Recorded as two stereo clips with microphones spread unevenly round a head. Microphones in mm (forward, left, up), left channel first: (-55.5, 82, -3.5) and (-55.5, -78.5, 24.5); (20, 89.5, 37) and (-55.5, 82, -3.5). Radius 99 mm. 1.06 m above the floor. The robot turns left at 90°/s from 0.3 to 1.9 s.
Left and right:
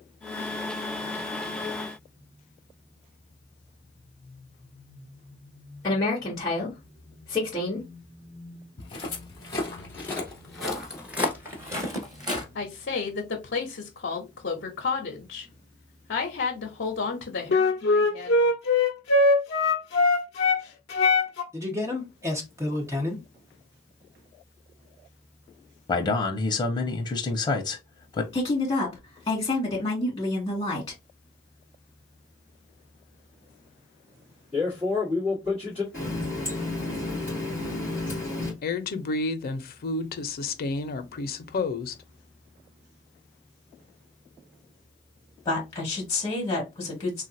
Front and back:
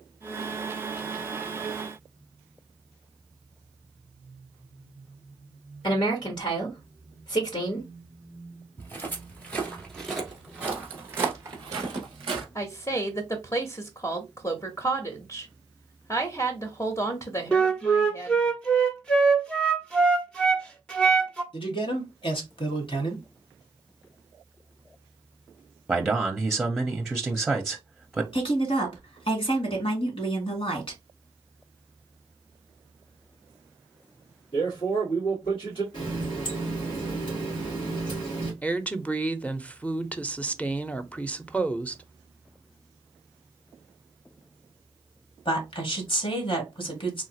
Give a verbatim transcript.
An American Tail, sixteen. I say that the place is called Clover Cottage. I had to hold on to the hair. Did you get him? Asked the lieutenant. By dawn, he saw many interesting sights, but... Picking it up, I examined it minutely in the light. Therefore, we will put you to... Air to breathe and food to sustain are presupposed. But I should say that was a good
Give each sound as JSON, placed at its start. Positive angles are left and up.
{"t": 5.8, "sound": "a woman speaking", "azimuth_deg": 20, "distance_m": 1.0}
{"t": 8.8, "sound": "footsteps", "azimuth_deg": 20, "distance_m": 1.5}
{"t": 12.6, "sound": "a woman speaking", "azimuth_deg": 55, "distance_m": 0.8}
{"t": 17.5, "sound": "a flute", "azimuth_deg": 60, "distance_m": 0.8}
{"t": 21.5, "sound": "a man speaking", "azimuth_deg": -10, "distance_m": 0.8}
{"t": 25.9, "sound": "a man speaking", "azimuth_deg": 130, "distance_m": 0.7}
{"t": 28.3, "sound": "a woman speaking", "azimuth_deg": 20, "distance_m": 1.5}
{"t": 34.5, "sound": "a man speaking", "azimuth_deg": -25, "distance_m": 2.0}
{"t": 35.9, "sound": "a running tap", "azimuth_deg": -10, "distance_m": 1.7}
{"t": 38.6, "sound": "a woman speaking", "azimuth_deg": 95, "distance_m": 0.7}
{"t": 45.5, "sound": "a woman speaking", "azimuth_deg": 25, "distance_m": 1.3}